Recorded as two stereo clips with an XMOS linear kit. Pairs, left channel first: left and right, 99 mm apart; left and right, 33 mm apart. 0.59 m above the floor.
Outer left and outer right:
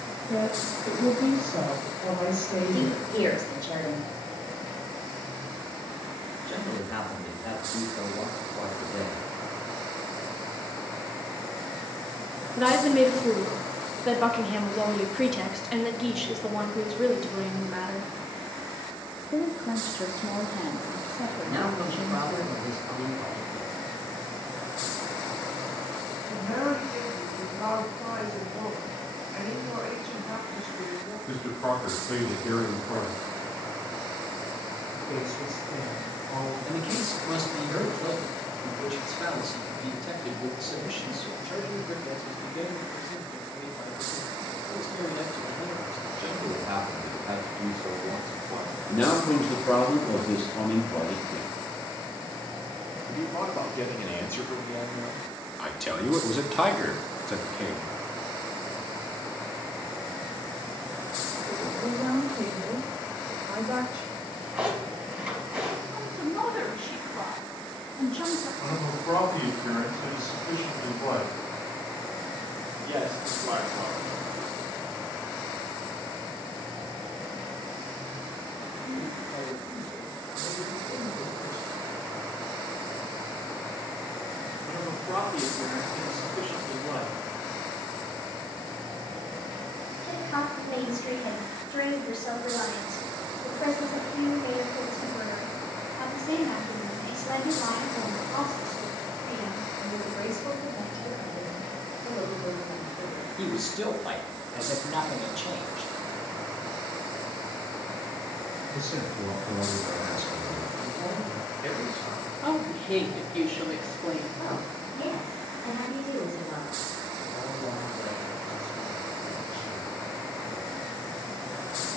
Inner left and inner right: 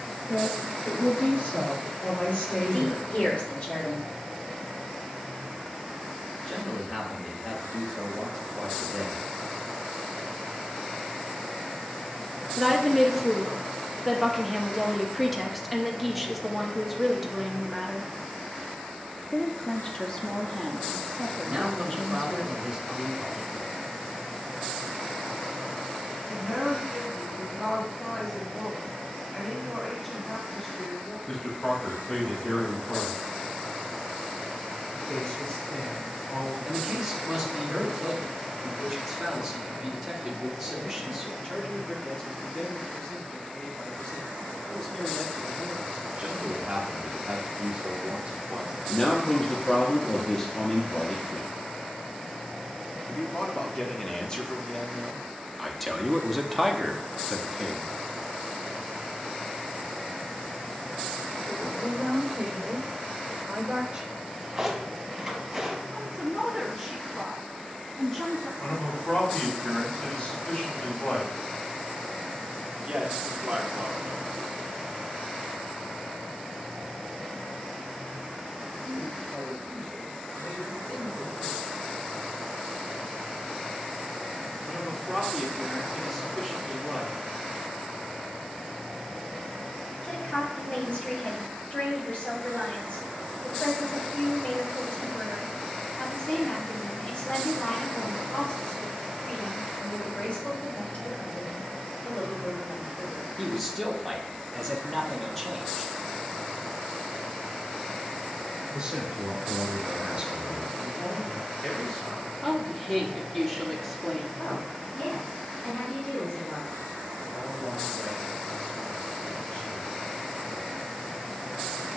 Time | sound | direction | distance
0.3 | a woman speaking | 70° left (ahead or behind) | 2.5 m
2.7 | a woman speaking | 50° left (ahead or behind) | 1.6 m
6.4 | a man speaking | 20° left (ahead or behind) | 1.0 m
12.6 | a woman speaking | 5° right (ahead or behind) | 0.6 m
19.3 | a woman speaking | 25° left (ahead or behind) | 0.6 m
21.4 | a man speaking | 45° right (ahead or behind) | 1.6 m
26.3 | a woman speaking | 5° left (ahead or behind) | 1.2 m
31.3 | a man speaking | 25° left (ahead or behind) | 1.2 m
34.9 | a man speaking | 55° left (ahead or behind) | 1.6 m
36.6 | a man speaking | 5° right (ahead or behind) | 1.5 m
41.4 | a man speaking | 30° left (ahead or behind) | 0.9 m
46.1 | a man speaking | 45° right (ahead or behind) | 1.0 m
48.9 | a man speaking | 20° left (ahead or behind) | 0.6 m
53.1 | a man speaking | 25° left (ahead or behind) | 0.6 m
55.6 | a man speaking | 5° left (ahead or behind) | 0.6 m
61.5 | a woman speaking | 30° right (ahead or behind) | 1.8 m
64.1 | a drawer | 15° right (ahead or behind) | 1.1 m
65.9 | a woman speaking | 10° left (ahead or behind) | 1.3 m
68.6 | a man speaking | 50° left (ahead or behind) | 2.5 m
72.8 | a man speaking | 50° right (ahead or behind) | 0.9 m
78.6 | a man speaking | 45° left (ahead or behind) | 2.5 m
84.7 | a man speaking | 20° left (ahead or behind) | 1.3 m
90.0 | a woman speaking | 50° left (ahead or behind) | 2 m
96.0 | a woman speaking | 45° left (ahead or behind) | 1.7 m
99.8 | a woman speaking | 45° left (ahead or behind) | 2 m
103.4 | a man speaking | 5° left (ahead or behind) | 0.8 m
108.7 | a man speaking | 35° right (ahead or behind) | 1.5 m
110.8 | a man speaking | 25° left (ahead or behind) | 1.9 m
112.4 | a woman speaking | 10° left (ahead or behind) | 0.7 m
114.4 | a woman speaking | 70° left (ahead or behind) | 1.8 m
117.3 | a man speaking | 75° left (ahead or behind) | 2 m